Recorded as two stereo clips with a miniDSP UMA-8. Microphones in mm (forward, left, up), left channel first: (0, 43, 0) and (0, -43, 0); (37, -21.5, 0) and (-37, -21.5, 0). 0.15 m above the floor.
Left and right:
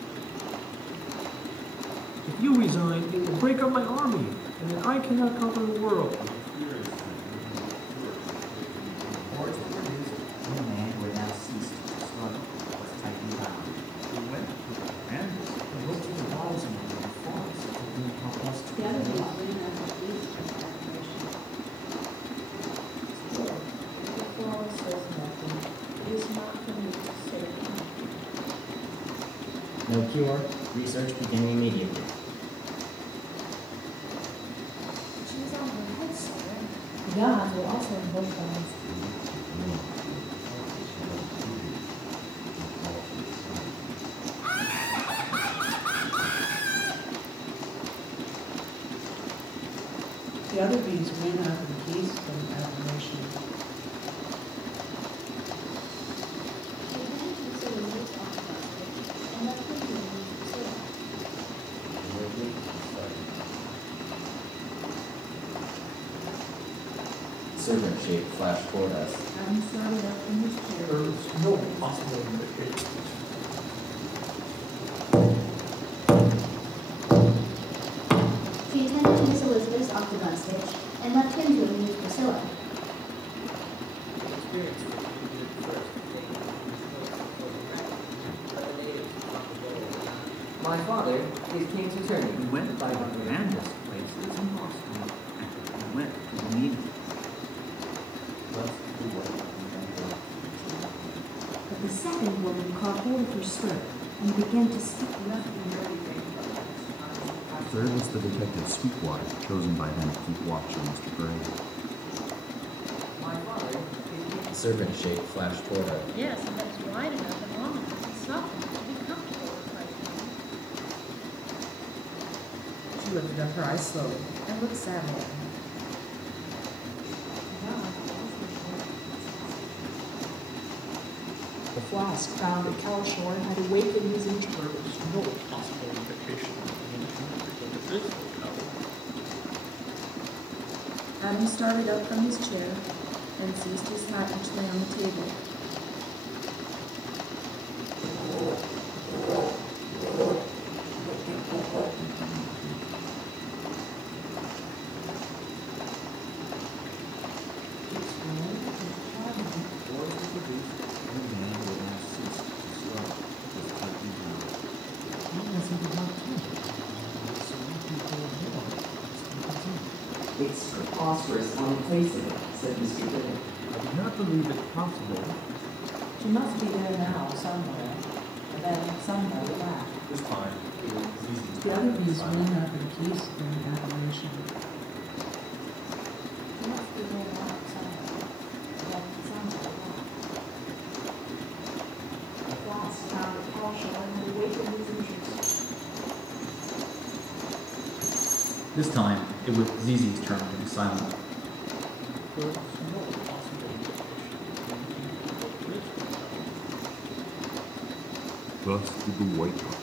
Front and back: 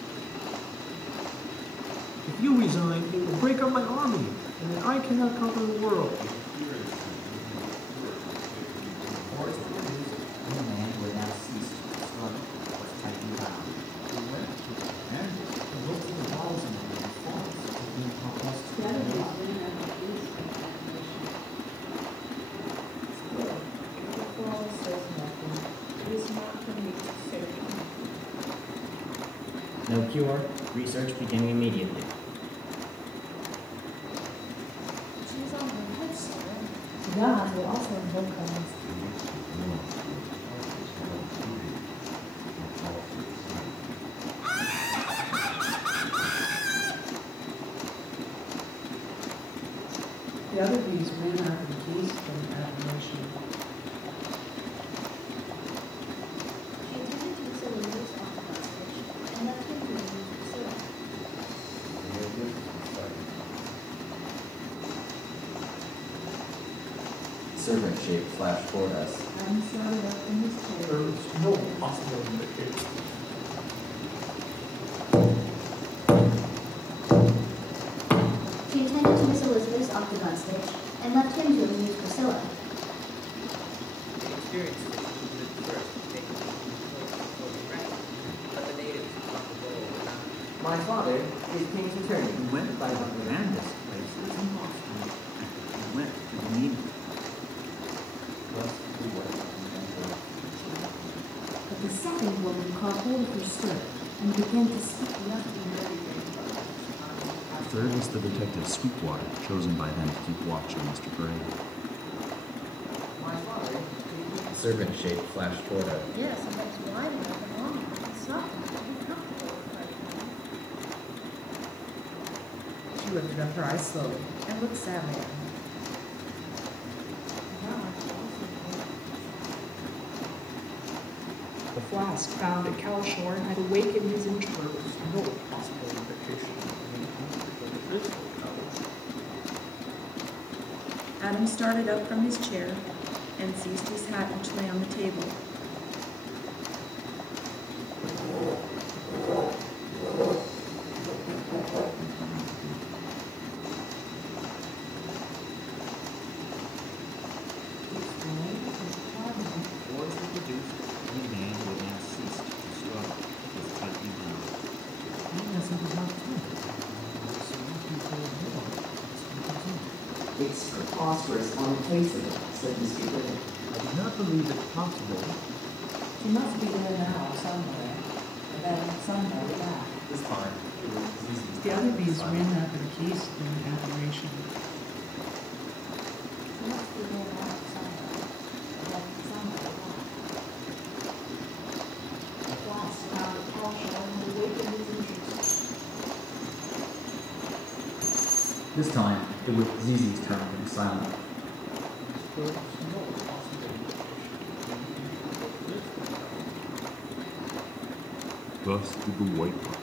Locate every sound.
2.3 s a man speaking: 45° left, 1.2 m
6.2 s a man speaking: 80° right, 3.5 m
9.2 s a man speaking: 5° right, 6.5 m
14.1 s a man speaking: 5° left, 3 m
15.7 s a man speaking: straight ahead, 4.5 m
18.8 s a woman speaking: 10° left, 3.5 m
23.1 s a woman speaking: 60° left, 3.5 m
29.9 s a man speaking: 115° left, 1.6 m
35.2 s a woman speaking: 45° left, 3.5 m
37.0 s a woman speaking: 20° right, 5 m
38.8 s a man speaking: 65° right, 6.5 m
44.4 s laughter: 95° left, 1.0 m
50.5 s a woman speaking: straight ahead, 5 m
56.9 s a woman speaking: 50° left, 4 m
61.8 s a man speaking: 50° right, 5.5 m
67.5 s a man speaking: 45° right, 5.5 m
69.3 s a woman speaking: 10° left, 3 m
70.9 s a man speaking: 55° right, 7.5 m
72.8 s tapping: 5° left, 1.7 m
78.7 s a woman speaking: 35° right, 7.5 m
84.2 s a man speaking: 85° right, 2.5 m
90.6 s a man speaking: 45° right, 5 m
92.3 s a man speaking: 140° left, 2 m
98.5 s a man speaking: 25° right, 6 m
101.7 s a woman speaking: 20° left, 1.2 m
105.2 s a woman speaking: 15° right, 6.5 m
107.6 s a man speaking: 90° left, 1.1 m
113.2 s a man speaking: 15° right, 4.5 m
114.5 s a man speaking: 110° left, 2 m
116.1 s a woman speaking: 170° left, 2 m
123.0 s a man speaking: 50° left, 2 m
127.5 s a woman speaking: 25° right, 6.5 m
131.8 s a woman speaking: 105° left, 2.0 m
134.6 s a man speaking: 10° right, 1.9 m
141.2 s a woman speaking: 85° right, 2 m
148.0 s writing: 25° right, 7 m
151.9 s a man speaking: 25° left, 2.5 m
157.9 s a woman speaking: 65° right, 6.5 m
159.7 s a man speaking: 85° right, 3 m
165.3 s a man speaking: 80° left, 1.4 m
170.4 s a woman speaking: 45° right, 5.5 m
173.7 s a man speaking: 105° left, 1.3 m
176.2 s a woman speaking: straight ahead, 5.5 m
180.1 s a man speaking: 50° right, 7 m
181.6 s a woman speaking: 85° left, 2.5 m
186.6 s a woman speaking: 45° right, 5 m
192.5 s a woman speaking: 25° right, 3.5 m
195.4 s dishes clattering: straight ahead, 4 m
198.8 s a man speaking: 5° right, 1.6 m
202.3 s a man speaking: 45° left, 1.9 m
208.6 s a man speaking: 115° right, 1.1 m